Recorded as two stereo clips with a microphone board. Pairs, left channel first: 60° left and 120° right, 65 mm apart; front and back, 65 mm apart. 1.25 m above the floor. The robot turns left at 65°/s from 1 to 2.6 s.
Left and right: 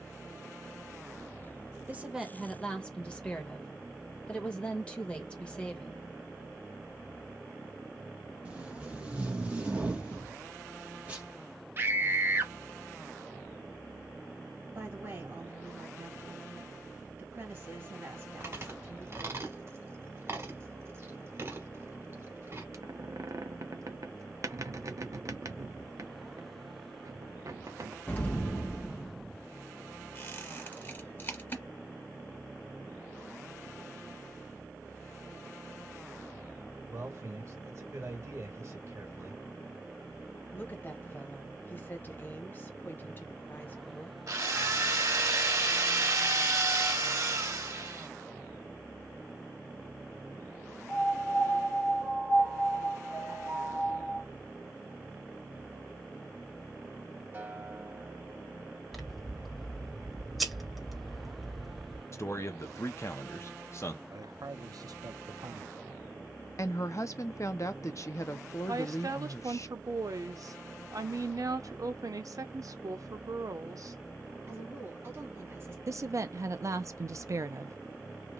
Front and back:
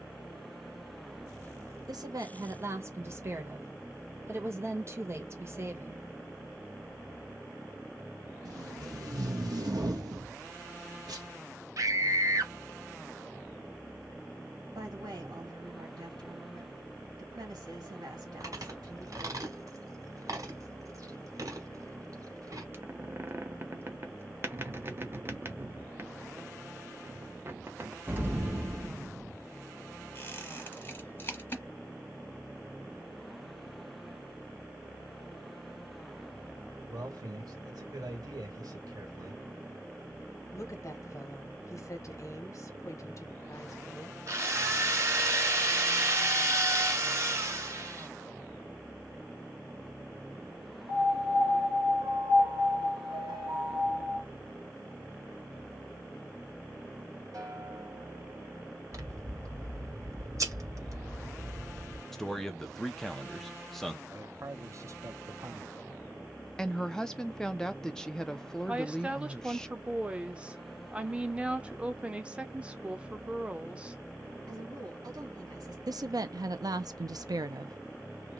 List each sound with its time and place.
1.9 s a woman speaking: straight behind, 1.3 m; by 6.0 s 130° left, 1.3 m
8.4 s tape being pulled: 170° left, 1.1 m
11.8 s a scream: 170° right, 1.0 m
14.7 s a woman speaking: 170° right, 1.9 m
18.4 s chewing: 165° right, 2.0 m
22.7 s a squeak: 135° right, 0.7 m
28.1 s an explosion: 120° left, 1.1 m
30.1 s a squeak: 30° left, 1.3 m
36.9 s a man speaking: 165° right, 1.8 m
40.5 s a woman speaking: 10° left, 0.8 m
44.3 s a drill: 145° right, 1.5 m
50.9 s a piano: 175° right, 1.8 m
57.3 s a guitar: straight behind, 1.7 m
58.9 s scissors: 150° left, 1.4 m
62.1 s a man speaking: 85° left, 0.8 m
64.0 s a man speaking: 140° right, 0.6 m
66.6 s a woman speaking: 80° left, 0.6 m
68.7 s a woman speaking: 110° right, 0.7 m
74.5 s a woman speaking: 175° right, 1.9 m
75.9 s a woman speaking: 160° right, 0.6 m